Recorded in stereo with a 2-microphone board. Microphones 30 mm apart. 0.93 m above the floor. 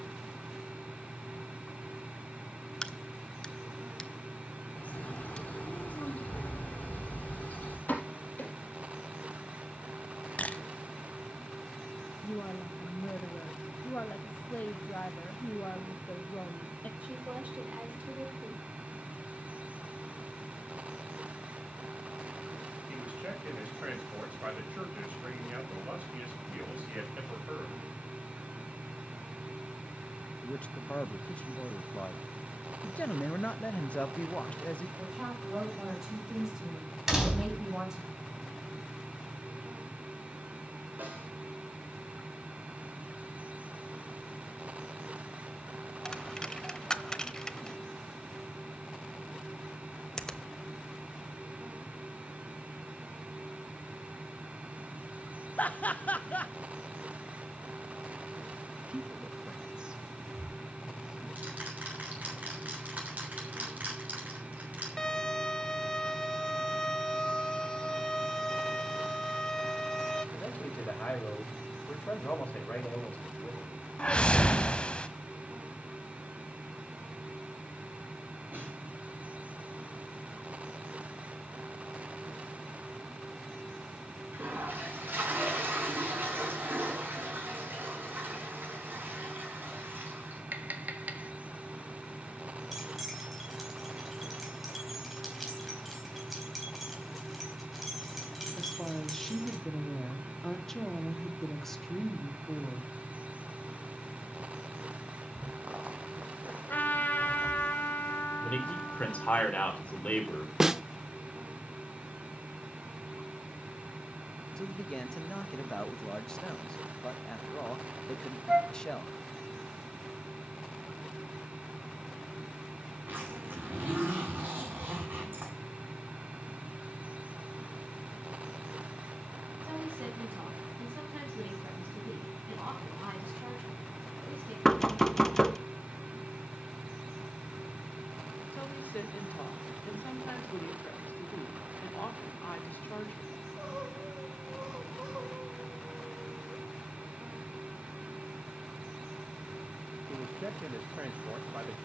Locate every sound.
2.8 s a crack: 25° left (ahead or behind), 1.1 m
4.8 s a bird: 60° left (ahead or behind), 2.5 m
7.9 s a pop: 60° left (ahead or behind), 4 m
10.4 s a camera shutter: 50° left (ahead or behind), 1.2 m
12.2 s a woman speaking: 55° left (ahead or behind), 0.7 m
17.0 s a woman speaking: 50° right (ahead or behind), 3 m
22.9 s a man speaking: 45° right (ahead or behind), 5 m
30.4 s a man speaking: 45° left (ahead or behind), 0.5 m
35.0 s a woman speaking: 15° right (ahead or behind), 4.5 m
37.1 s a door slam: 10° right (ahead or behind), 4.5 m
41.0 s a snare drum: 70° right (ahead or behind), 4 m
46.0 s a dropped coin: 25° left (ahead or behind), 0.9 m
50.2 s a finger snap: 15° left (ahead or behind), 1.0 m
55.6 s laughter: 50° left (ahead or behind), 1.1 m
58.9 s a woman speaking: 25° right (ahead or behind), 0.8 m
60.4 s ticking: 60° right (ahead or behind), 7 m
65.0 s a violin: 15° left (ahead or behind), 0.7 m
70.3 s a man speaking: 50° left (ahead or behind), 5 m
74.0 s a whoosh: 35° left (ahead or behind), 0.9 m
78.5 s a snare drum: 80° right, 8 m
84.3 s a toilet flushing: 85° right, 6.5 m
90.5 s tapping: 65° right (ahead or behind), 1.5 m
92.7 s keys jangling: 5° left (ahead or behind), 4.5 m
98.6 s a woman speaking: 5° left (ahead or behind), 1.9 m
105.4 s footsteps: 35° right (ahead or behind), 2.0 m; by 107.7 s 60° right (ahead or behind), 3.5 m
106.7 s a trumpet: 70° left (ahead or behind), 2.5 m
108.4 s a man speaking: 50° left (ahead or behind), 4 m
110.6 s a snare drum: 15° right (ahead or behind), 0.6 m
114.6 s a man speaking: 30° left (ahead or behind), 0.8 m
118.5 s a flute: 35° right (ahead or behind), 0.8 m
123.1 s a zipper: 80° right, 7.5 m
129.6 s a woman speaking: 75° right (ahead or behind), 7.5 m
134.7 s knocking: 10° left (ahead or behind), 0.8 m
138.5 s a woman speaking: 80° left, 2 m
143.3 s crying: 25° right (ahead or behind), 3 m
150.1 s a man speaking: 55° right (ahead or behind), 0.8 m